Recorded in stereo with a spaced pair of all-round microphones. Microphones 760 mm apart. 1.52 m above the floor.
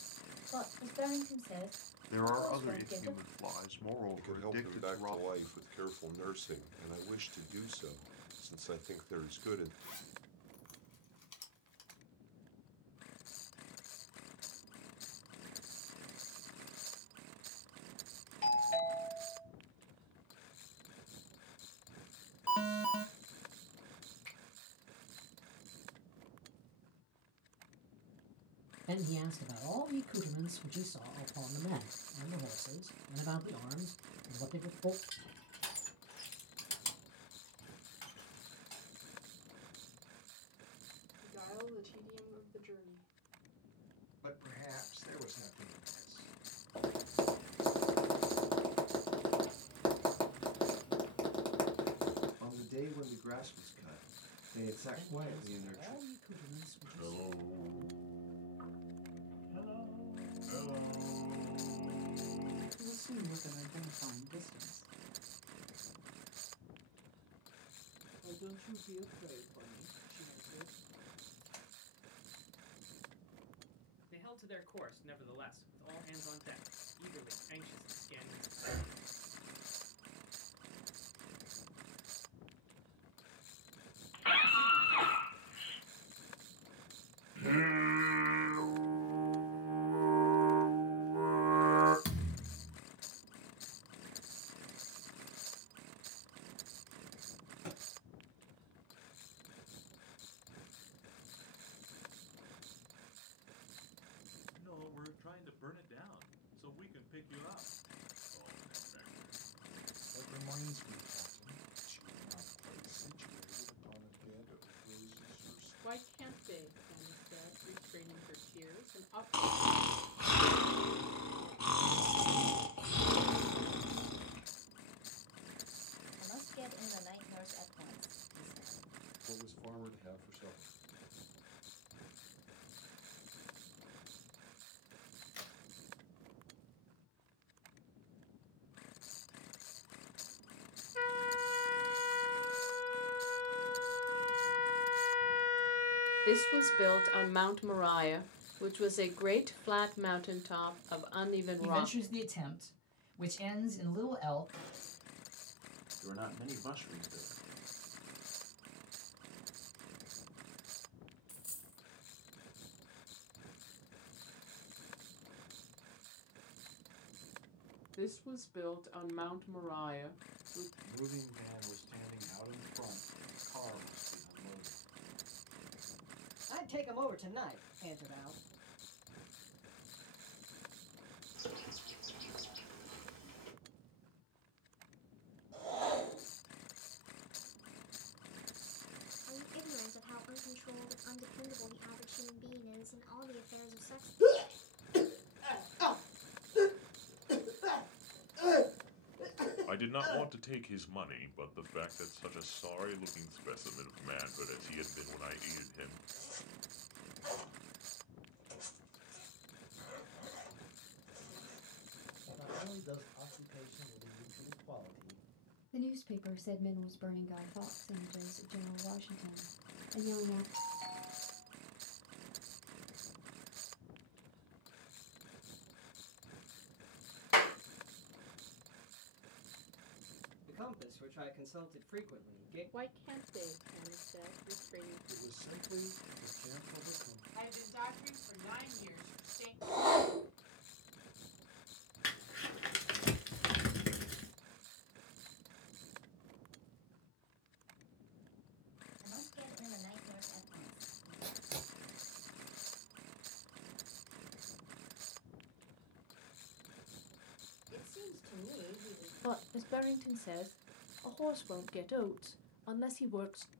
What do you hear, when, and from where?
0.5 s a woman speaking: 50° left (ahead or behind), 1.1 m
2.1 s a man speaking: 40° left (ahead or behind), 0.5 m
4.2 s a man speaking: 55° right (ahead or behind), 0.5 m
9.8 s a zipper: 30° left (ahead or behind), 0.6 m
18.4 s a doorbell: 55° left (ahead or behind), 1.2 m
22.5 s an alarm: centre (ahead or behind), 0.8 m
24.2 s a finger snap: 60° left (ahead or behind), 1.5 m
28.9 s a man speaking: 30° right (ahead or behind), 0.7 m
35.0 s crushing: 35° left (ahead or behind), 2 m
41.2 s a woman speaking: 55° left (ahead or behind), 1.6 m
44.2 s a man speaking: 30° left (ahead or behind), 1.4 m
46.8 s tapping: 5° left (ahead or behind), 0.9 m
52.4 s a man speaking: 50° right (ahead or behind), 1.6 m
55.0 s a man speaking: 55° right (ahead or behind), 1.2 m
56.9 s singing: 50° left (ahead or behind), 2.5 m
62.8 s a woman speaking: 10° right (ahead or behind), 1.2 m
68.2 s a woman speaking: 30° right (ahead or behind), 1.4 m
71.4 s a splash: 35° left (ahead or behind), 0.9 m
74.1 s a man speaking: 15° left (ahead or behind), 1.0 m
78.6 s breathing: 45° right (ahead or behind), 0.7 m
84.1 s a scream: 30° left (ahead or behind), 0.7 m
87.3 s singing: 30° right (ahead or behind), 1.2 m
92.0 s a thud: 15° left (ahead or behind), 0.8 m
97.7 s a thud: 50° left (ahead or behind), 1.7 m
104.6 s a man speaking: 20° left (ahead or behind), 0.9 m
110.1 s a man speaking: 55° left (ahead or behind), 1.1 m
115.8 s a woman speaking: 25° right (ahead or behind), 1.8 m
119.3 s snoring: 25° left (ahead or behind), 0.5 m
126.2 s a woman speaking: 40° left (ahead or behind), 0.6 m
129.3 s a man speaking: 40° right (ahead or behind), 1.4 m
134.9 s a crack: 50° left (ahead or behind), 0.9 m
140.9 s a trumpet: 10° left (ahead or behind), 0.9 m
146.3 s a woman speaking: 70° left (ahead or behind), 0.8 m
151.6 s a man speaking: 5° right (ahead or behind), 2.5 m
154.5 s a gunshot: 15° right (ahead or behind), 1.6 m
156.0 s a man speaking: 5° right (ahead or behind), 1.3 m
161.3 s a dropped coin: 20° left (ahead or behind), 1.3 m
168.0 s a woman speaking: 5° left (ahead or behind), 0.7 m
170.8 s a man speaking: 35° right (ahead or behind), 1.0 m
176.5 s a man speaking: 10° right (ahead or behind), 0.9 m
181.3 s a bird: 40° right (ahead or behind), 2 m
185.5 s a whoosh: 40° right (ahead or behind), 0.6 m
189.3 s a woman speaking: 25° left (ahead or behind), 0.6 m
194.2 s a shout: 75° left (ahead or behind), 1.0 m
199.7 s a man speaking: 60° left (ahead or behind), 0.6 m
206.1 s a zipper: 70° left (ahead or behind), 1.1 m
212.4 s a man speaking: 75° left (ahead or behind), 1.2 m
215.7 s a woman speaking: 45° left (ahead or behind), 0.8 m
220.5 s a doorbell: 40° right (ahead or behind), 2 m
227.3 s a clap: 25° left (ahead or behind), 1.1 m
230.5 s a man speaking: 50° right (ahead or behind), 1.5 m
232.7 s a woman speaking: 80° right, 0.6 m
235.1 s a man speaking: 45° right (ahead or behind), 0.5 m
237.3 s a woman speaking: 45° left (ahead or behind), 1.6 m
239.6 s a whoosh: 5° right (ahead or behind), 1.2 m
242.0 s crumpling: 20° left (ahead or behind), 0.5 m
249.0 s a woman speaking: 20° right (ahead or behind), 2 m
251.2 s writing: 70° right (ahead or behind), 0.8 m
257.7 s a woman speaking: 85° left, 1.1 m
259.2 s a woman speaking: 75° left (ahead or behind), 0.7 m